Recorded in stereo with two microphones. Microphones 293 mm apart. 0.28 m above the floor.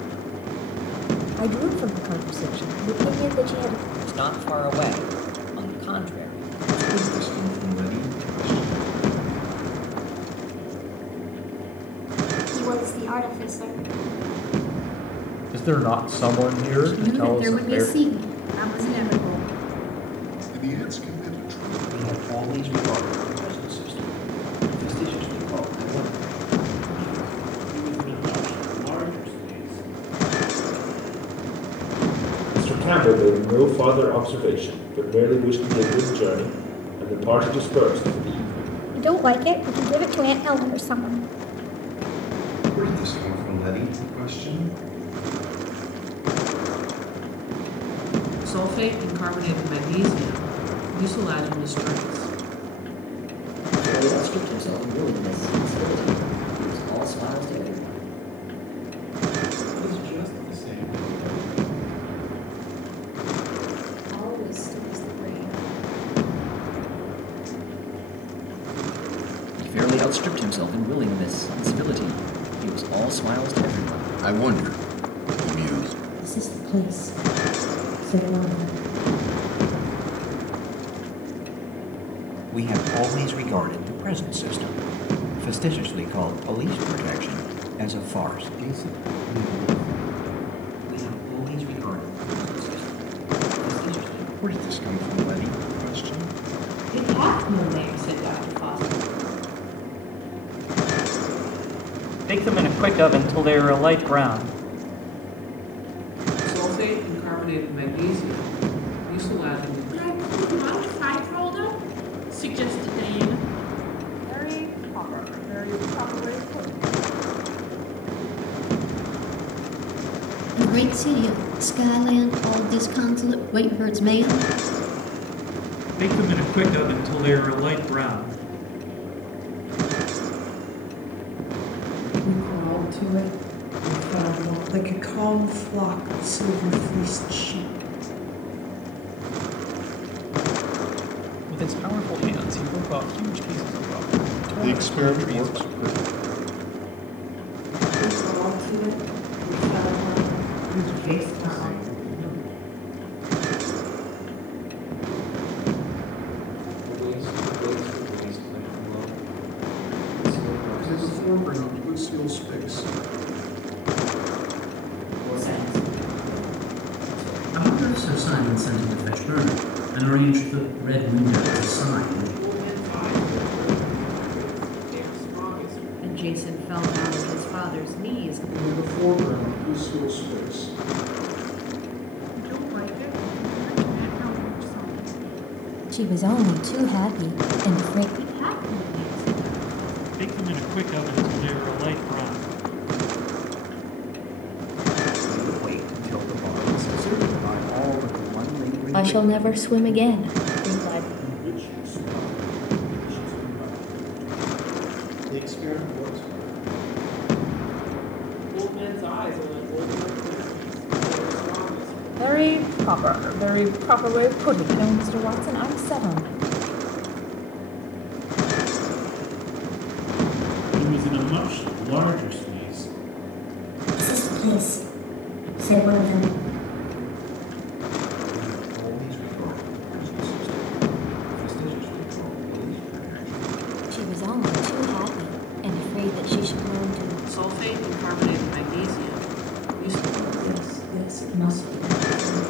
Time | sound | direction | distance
1.4 | a woman speaking | 15° right (ahead or behind) | 1.1 m
3.9 | a man speaking | 20° left (ahead or behind) | 1.3 m
6.9 | a man speaking | 70° right (ahead or behind) | 5 m
12.6 | a woman speaking | 5° right (ahead or behind) | 3 m
15.5 | a man speaking | 5° left (ahead or behind) | 1.2 m
16.9 | a woman speaking | 50° right (ahead or behind) | 2 m
20.5 | a man speaking | 40° left (ahead or behind) | 3.5 m
21.9 | a man speaking | 5° right (ahead or behind) | 6.5 m
25.8 | a man speaking | 60° right (ahead or behind) | 5.5 m
27.7 | a man speaking | 10° left (ahead or behind) | 7 m
32.5 | a man speaking | 20° right (ahead or behind) | 6.5 m
38.9 | a woman speaking | 20° right (ahead or behind) | 0.9 m
42.8 | a man speaking | 75° right (ahead or behind) | 5.5 m
48.5 | a woman speaking | 65° right (ahead or behind) | 3.5 m
53.7 | a man speaking | 35° left (ahead or behind) | 7 m
59.8 | a man speaking | 80° right | 7.5 m
64.1 | a woman speaking | 30° right (ahead or behind) | 4 m
69.6 | a man speaking | 45° right (ahead or behind) | 1.2 m
74.2 | a man speaking | 40° right (ahead or behind) | 1.2 m
76.2 | a woman speaking | 35° left (ahead or behind) | 9 m
82.5 | a man speaking | 25° right (ahead or behind) | 1.7 m
88.6 | a man speaking | 30° right (ahead or behind) | 2 m
90.9 | a man speaking | 60° left (ahead or behind) | 3 m
94.4 | a man speaking | 35° right (ahead or behind) | 1.1 m
96.9 | a woman speaking | 60° right (ahead or behind) | 8.5 m
102.3 | a man speaking | 5° right (ahead or behind) | 1.2 m
106.5 | a woman speaking | 60° left (ahead or behind) | 5 m
109.9 | a woman speaking | 45° left (ahead or behind) | 4 m
114.3 | a woman speaking | 15° left (ahead or behind) | 2 m
120.6 | a woman speaking | 50° left (ahead or behind) | 1.8 m
126.0 | a man speaking | 35° left (ahead or behind) | 2.5 m
132.2 | a woman speaking | 45° left (ahead or behind) | 5.5 m
134.7 | a woman speaking | 40° right (ahead or behind) | 3.5 m
141.5 | a man speaking | 5° right (ahead or behind) | 1.6 m
144.6 | a man speaking | 25° right (ahead or behind) | 1.1 m
148.0 | a woman speaking | 75° right (ahead or behind) | 7 m
150.7 | a man speaking | 45° right (ahead or behind) | 1.8 m
156.8 | a man speaking | 80° right | 9.5 m
160.8 | a woman speaking | 60° left (ahead or behind) | 3 m
165.2 | a man speaking | 80° right | 7 m
167.6 | a man speaking | 60° right (ahead or behind) | 4 m
172.4 | a woman speaking | 75° right (ahead or behind) | 5 m
176.0 | a woman speaking | 5° right (ahead or behind) | 2.5 m
178.5 | a woman speaking | 70° right (ahead or behind) | 8.5 m
182.4 | a woman speaking | 50° right (ahead or behind) | 2 m
185.9 | a woman speaking | 15° left (ahead or behind) | 1.2 m
188.2 | a woman speaking | 45° left (ahead or behind) | 3 m
190.2 | a man speaking | 25° left (ahead or behind) | 1.7 m
195.3 | a man speaking | 40° right (ahead or behind) | 1.6 m
198.9 | a woman speaking | 25° left (ahead or behind) | 1.1 m
201.1 | a man speaking | 50° right (ahead or behind) | 7.5 m
205.3 | a man speaking | 10° right (ahead or behind) | 5.5 m
208.5 | a woman speaking | 25° left (ahead or behind) | 8.5 m
212.2 | a woman speaking | 20° right (ahead or behind) | 1.0 m
214.8 | a woman speaking | 10° left (ahead or behind) | 1.1 m
220.8 | a man speaking | 20° right (ahead or behind) | 4 m
224.0 | a woman speaking | 70° left (ahead or behind) | 5 m
228.3 | a man speaking | 70° left (ahead or behind) | 3.5 m
233.9 | a woman speaking | 20° right (ahead or behind) | 1.3 m
237.3 | a woman speaking | 55° left (ahead or behind) | 2 m
240.1 | a woman speaking | 75° right (ahead or behind) | 6.5 m